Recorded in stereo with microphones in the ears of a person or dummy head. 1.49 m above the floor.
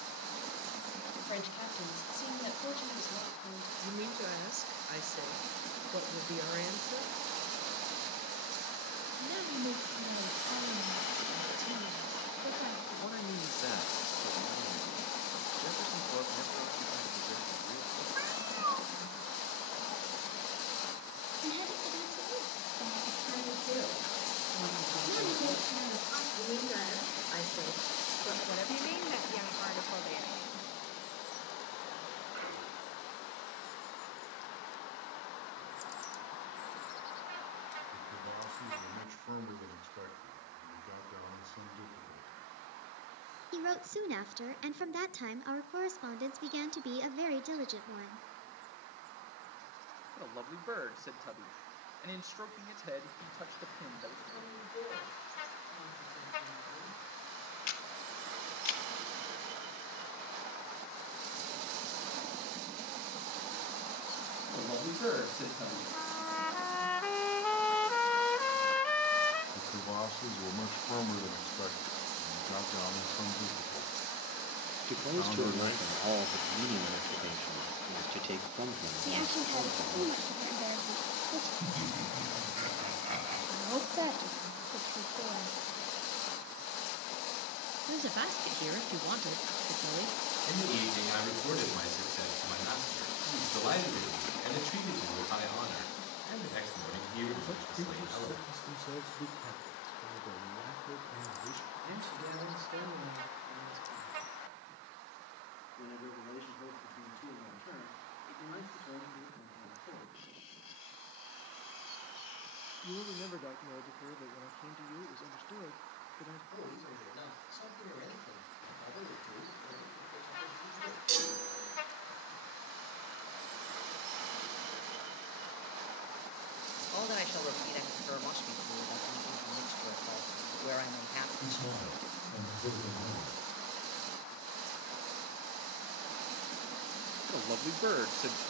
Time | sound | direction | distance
1.2 | a woman speaking | 30° left (ahead or behind) | 4 m
3.8 | a woman speaking | 60° right (ahead or behind) | 1.5 m
9.2 | a woman speaking | 55° right (ahead or behind) | 2 m
12.9 | a man speaking | 70° left (ahead or behind) | 1.2 m
18.1 | a cat meowing | 25° right (ahead or behind) | 2 m
21.4 | a woman speaking | 35° right (ahead or behind) | 2.5 m
23.3 | a woman speaking | 70° left (ahead or behind) | 4.5 m
25.0 | a woman speaking | 80° right | 5 m
26.3 | a woman speaking | 25° left (ahead or behind) | 5 m
28.5 | a woman speaking | 75° left (ahead or behind) | 0.8 m
32.3 | a clunk | 65° right (ahead or behind) | 1.9 m
37.9 | a man speaking | 60° right (ahead or behind) | 2.5 m
43.5 | a woman speaking | 65° right (ahead or behind) | 0.8 m
50.2 | a man speaking | 15° right (ahead or behind) | 1.0 m
54.3 | a woman speaking | 35° left (ahead or behind) | 7.5 m
57.7 | a camera shutter | 45° left (ahead or behind) | 2.5 m
64.5 | a man speaking | 5° right (ahead or behind) | 7.5 m
65.9 | a trumpet | 10° left (ahead or behind) | 0.9 m
69.5 | a man speaking | 30° left (ahead or behind) | 1.7 m
74.9 | a man speaking | 40° right (ahead or behind) | 1.3 m
79.0 | a woman speaking | 40° right (ahead or behind) | 1.2 m
81.6 | laughter | 40° right (ahead or behind) | 7.5 m
83.5 | a woman speaking | 20° right (ahead or behind) | 1.1 m
87.9 | a woman speaking | 65° right (ahead or behind) | 0.9 m
90.5 | a man speaking | 80° left | 6 m
97.4 | a man speaking | 20° left (ahead or behind) | 1.3 m
101.8 | a man speaking | 65° right (ahead or behind) | 5 m
105.8 | a man speaking | 40° left (ahead or behind) | 8 m
110.1 | cutlery clinking | 30° left (ahead or behind) | 6 m
112.8 | a man speaking | 5° left (ahead or behind) | 0.9 m
116.5 | a man speaking | 60° left (ahead or behind) | 9.5 m
121.1 | a chime | 50° right (ahead or behind) | 2.5 m
126.9 | a man speaking | 40° left (ahead or behind) | 2.0 m
131.4 | a man speaking | 55° left (ahead or behind) | 9.5 m
137.3 | a man speaking | 50° right (ahead or behind) | 0.6 m